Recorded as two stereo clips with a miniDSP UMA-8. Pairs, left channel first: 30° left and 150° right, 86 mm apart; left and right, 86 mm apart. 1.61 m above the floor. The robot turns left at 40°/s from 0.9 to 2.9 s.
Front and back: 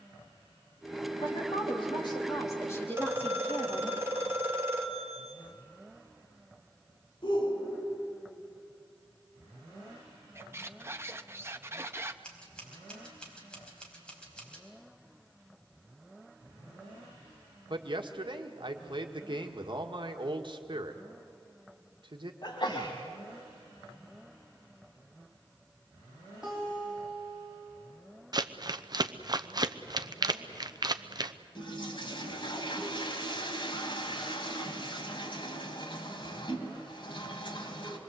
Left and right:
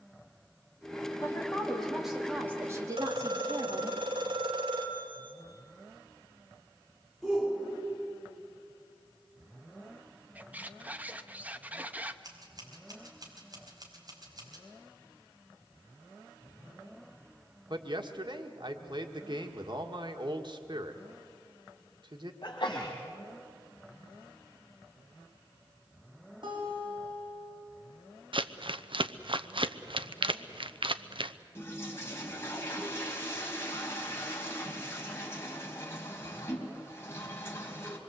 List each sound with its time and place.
1.2 s a woman speaking: 30° left, 3.5 m; by 3.9 s 40° right, 3.5 m
2.9 s a phone ringing: 85° right, 2.5 m
7.2 s a shout: straight ahead, 5 m
10.3 s a squeak: 140° right, 0.9 m
12.2 s scissors: 50° right, 4.5 m
17.7 s a man speaking: 120° right, 1.8 m
22.4 s a sneeze: 60° left, 2.5 m
26.4 s a guitar: 70° right, 7.5 m
28.3 s crumpling: 110° right, 0.7 m
31.6 s a toilet flushing: 35° left, 3 m